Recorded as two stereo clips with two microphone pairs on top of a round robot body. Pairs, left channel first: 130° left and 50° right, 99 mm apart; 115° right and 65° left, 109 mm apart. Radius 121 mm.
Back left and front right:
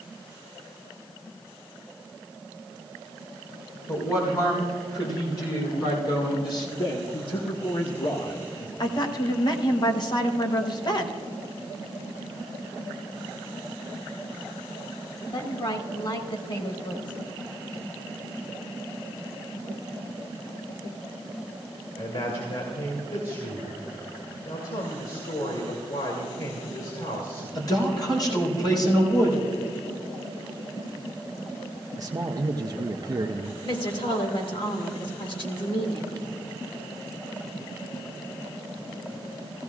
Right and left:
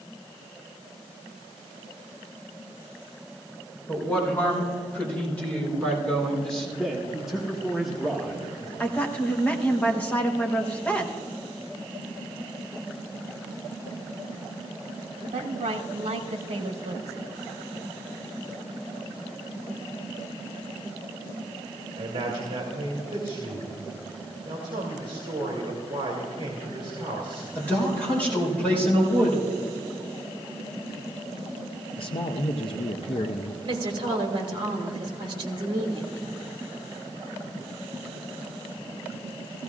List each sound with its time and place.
3.9 s a woman speaking: 175° left, 4 m; by 6.7 s 165° left, 3 m
6.8 s a man speaking: 160° left, 1.1 m
8.8 s a woman speaking: 170° left, 1.1 m
15.3 s a woman speaking: 85° left, 1.3 m
22.0 s a man speaking: 105° left, 2 m
27.6 s a man speaking: 175° left, 4 m
32.0 s a man speaking: 95° right, 0.6 m
33.6 s a woman speaking: 105° left, 1.8 m